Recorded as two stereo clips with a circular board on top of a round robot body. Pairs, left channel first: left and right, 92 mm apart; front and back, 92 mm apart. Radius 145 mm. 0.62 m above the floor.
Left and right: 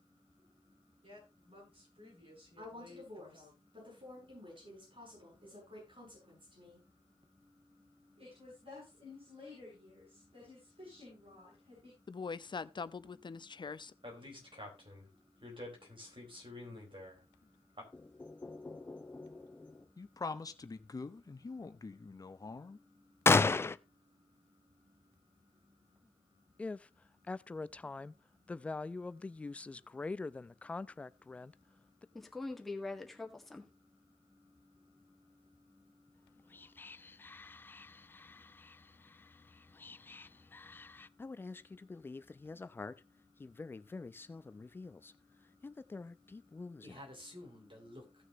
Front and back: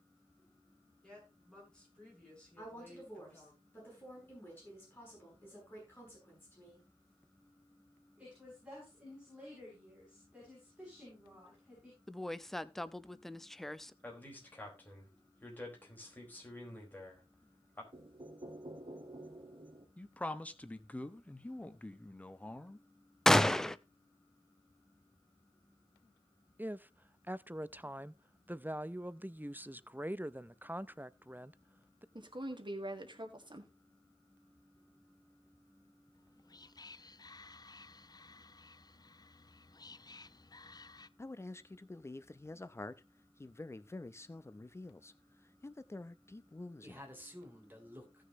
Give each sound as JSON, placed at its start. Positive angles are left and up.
{"t": 1.0, "sound": "a woman speaking", "azimuth_deg": -80, "distance_m": 7.5}
{"t": 2.6, "sound": "a woman speaking", "azimuth_deg": -65, "distance_m": 9.0}
{"t": 8.2, "sound": "a woman speaking", "azimuth_deg": -100, "distance_m": 7.0}
{"t": 12.1, "sound": "a woman speaking", "azimuth_deg": 85, "distance_m": 0.8}
{"t": 14.0, "sound": "a man speaking", "azimuth_deg": -70, "distance_m": 4.5}
{"t": 17.9, "sound": "knocking", "azimuth_deg": 165, "distance_m": 1.8}
{"t": 20.0, "sound": "a man speaking", "azimuth_deg": 70, "distance_m": 1.2}
{"t": 23.3, "sound": "a gunshot", "azimuth_deg": 80, "distance_m": 0.7}
{"t": 26.6, "sound": "a woman speaking", "azimuth_deg": 145, "distance_m": 0.5}
{"t": 32.1, "sound": "a woman speaking", "azimuth_deg": 180, "distance_m": 1.9}
{"t": 36.1, "sound": "whispering", "azimuth_deg": 30, "distance_m": 0.7}
{"t": 41.2, "sound": "a man speaking", "azimuth_deg": 40, "distance_m": 0.7}
{"t": 46.8, "sound": "a man speaking", "azimuth_deg": -110, "distance_m": 3.5}